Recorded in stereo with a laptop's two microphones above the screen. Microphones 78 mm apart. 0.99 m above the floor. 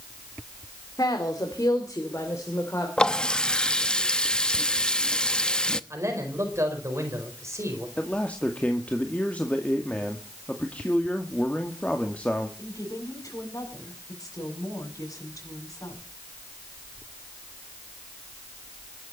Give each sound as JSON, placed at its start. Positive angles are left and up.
{"t": 1.0, "sound": "a woman speaking", "side_deg": 60, "distance_m": 2.5}
{"t": 3.0, "sound": "a running tap", "side_deg": 15, "distance_m": 0.9}
{"t": 5.9, "sound": "a man speaking", "side_deg": -40, "distance_m": 5.0}
{"t": 8.0, "sound": "a man speaking", "side_deg": 20, "distance_m": 2.0}
{"t": 12.6, "sound": "a woman speaking", "side_deg": 55, "distance_m": 8.0}